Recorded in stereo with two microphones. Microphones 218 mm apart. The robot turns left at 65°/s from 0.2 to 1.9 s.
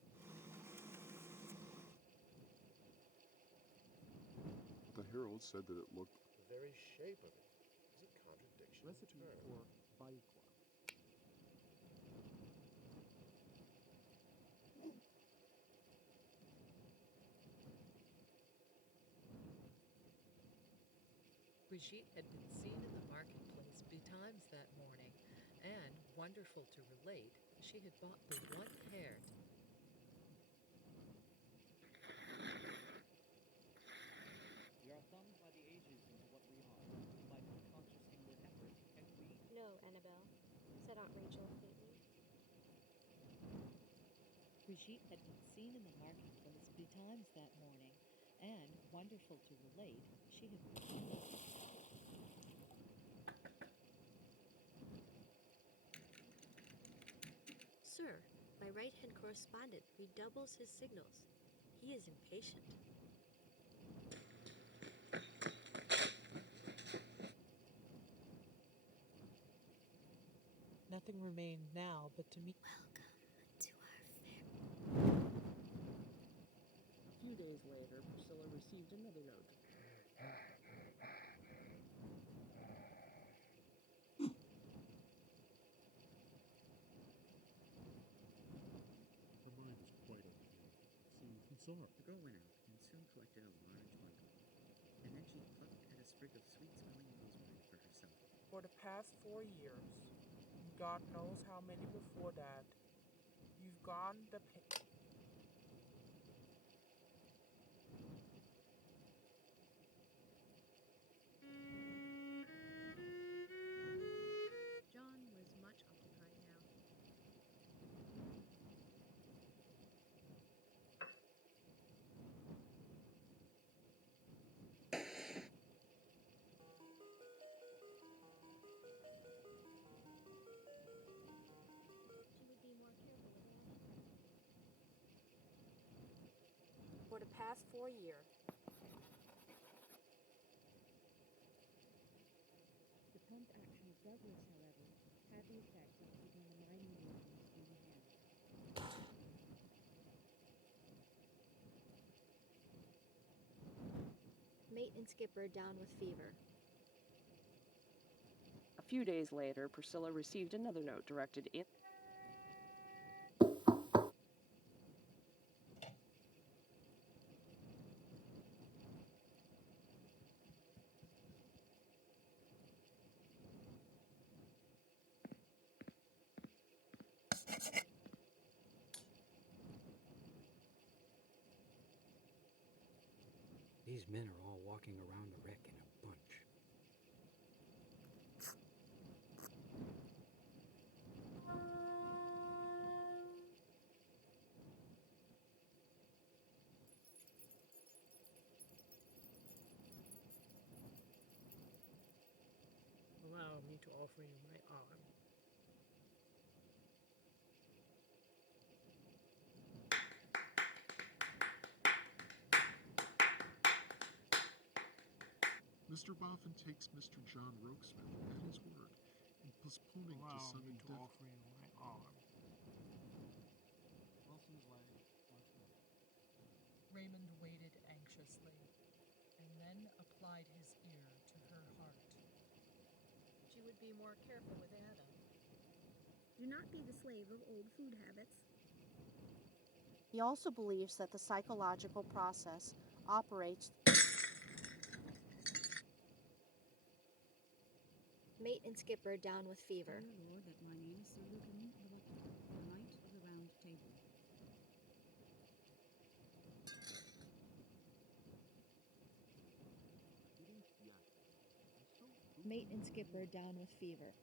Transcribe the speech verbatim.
The Herald said that it looked... The very shape of it is a contradiction. Recipe for Baikwa. Brigitte had been seen in the marketplace betimes that morning, and, wonderful to relate, she had bought the one hare. We are thumbed by the ages into what we are, by unconscious inward effort, and we... No, Annabelle, said Aunt Rachel faintly. Brigitte had been seen in the marketplace betimes that morning, and, wonderful to relate, she had been... Sir, my right-hand correspondent redoubles his signals. He is impatient. Nothing remained now but to meet... Welcome to our fair. A few days later, Priscilla received another note. Her mind was quite overwhelmed. Seemed bizarre. The girl went out and soon collected a large bundle. And then she plucked at a sprig of sweet-smelling rosemary for herself. For the past four years, God knows how many before that, you've gone the pain. John was much occupied now. For the past four years. The prompt action of Douglas, however, had the effect of keeping the mining movement in hand. Mate and skipper down with fever. A few days later, Priscilla received another note directed in... These men are all walking around the wreck in a bunch. Allow me to offer you my arm. Mister Boffin takes Mister John Rokesmith at his word, and postponing Allow to sudden death. Allow me to offer you my arm. Wilson's way once more. Raymond waited anxiously, and then applied his ear to her heart. She would be more careful with Adam. Do not be the slave of old food habits. He also believes that the psychological process operates... Mate and skipper down with fever. Dear Lord, that my name is Sir Lucan the Knight of the Round Table. Mate and skipper down with fever.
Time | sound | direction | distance
4.9 | a man speaking | 15° left (ahead or behind) | ?
6.4 | a man speaking | 40° right (ahead or behind) | ?
8.8 | a man speaking | 10° right (ahead or behind) | ?
10.9 | a finger snap | centre (ahead or behind) | ?
14.8 | a whoosh | 35° left (ahead or behind) | ?
21.7 | a woman speaking | 55° left (ahead or behind) | ?
28.3 | breaking glass | 75° right (ahead or behind) | ?
31.8 | tearing paper | 55° right (ahead or behind) | ?
34.8 | a man speaking | 5° left (ahead or behind) | ?
39.5 | a woman speaking | 30° right (ahead or behind) | ?
44.7 | a woman speaking | 35° left (ahead or behind) | ?
50.8 | a splash | 35° left (ahead or behind) | ?
53.3 | knocking | 65° right (ahead or behind) | ?
55.9 | typing on a keyboard | 5° left (ahead or behind) | ?
57.8 | a woman speaking | 60° left (ahead or behind) | ?
64.1 | running footsteps | 60° right (ahead or behind) | ?
70.9 | a woman speaking | 30° right (ahead or behind) | ?
72.6 | whispering | 55° right (ahead or behind) | ?
77.1 | a woman speaking | 20° left (ahead or behind) | ?
79.6 | breathing | 45° left (ahead or behind) | ?
84.2 | a whoosh | 30° left (ahead or behind) | ?
89.5 | a man speaking | 35° right (ahead or behind) | ?
92.0 | a man speaking | 50° right (ahead or behind) | ?
98.5 | a woman speaking | 10° left (ahead or behind) | ?
104.7 | a camera shutter | 35° left (ahead or behind) | ?
111.4 | a violin | 75° left (ahead or behind) | ?
114.9 | a woman speaking | centre (ahead or behind) | ?
121.0 | a piano | 75° left (ahead or behind) | ?
124.9 | a gunshot | centre (ahead or behind) | ?
126.6 | a ringtone | 25° right (ahead or behind) | ?
132.3 | a woman speaking | 70° left (ahead or behind) | ?
137.1 | a woman speaking | 10° right (ahead or behind) | ?
138.5 | writing | 10° left (ahead or behind) | ?
143.1 | a woman speaking | 45° right (ahead or behind) | ?
148.8 | a gunshot | 25° right (ahead or behind) | ?
154.7 | a woman speaking | 50° right (ahead or behind) | ?
158.8 | a woman speaking | 5° left (ahead or behind) | ?
161.7 | a flute | 50° right (ahead or behind) | ?
163.4 | knocking | 20° right (ahead or behind) | ?
165.8 | a microwave | 35° left (ahead or behind) | ?
170.1 | tapping | 85° left | ?
175.2 | footsteps | 45° left (ahead or behind) | ?
177.3 | writing | 45° right (ahead or behind) | ?
178.9 | cutlery clinking | 5° left (ahead or behind) | ?
183.9 | a man speaking | 45° right (ahead or behind) | ?
188.0 | tearing paper | 80° left | ?
191.4 | a flute | 75° left (ahead or behind) | ?
196.9 | keys jangling | 85° left | ?
203.2 | a woman speaking | 60° right (ahead or behind) | ?
209.9 | a clap | 60° left (ahead or behind) | ?
215.9 | a man speaking | 80° right | ?
220.1 | a woman speaking | centre (ahead or behind) | ?
224.2 | a man speaking | 20° left (ahead or behind) | ?
226.9 | a woman speaking | 60° left (ahead or behind) | ?
233.5 | a woman speaking | 70° right (ahead or behind) | ?
236.4 | a woman speaking | 50° right (ahead or behind) | ?
240.1 | a woman speaking | 15° right (ahead or behind) | ?
243.9 | breaking glass | 75° left (ahead or behind) | ?
248.4 | a woman speaking | 45° right (ahead or behind) | ?
249.8 | a woman speaking | 45° left (ahead or behind) | ?
256.7 | dishes clattering | 20° right (ahead or behind) | ?
260.2 | a man speaking | 20° right (ahead or behind) | ?
262.4 | a woman speaking | 30° left (ahead or behind) | ?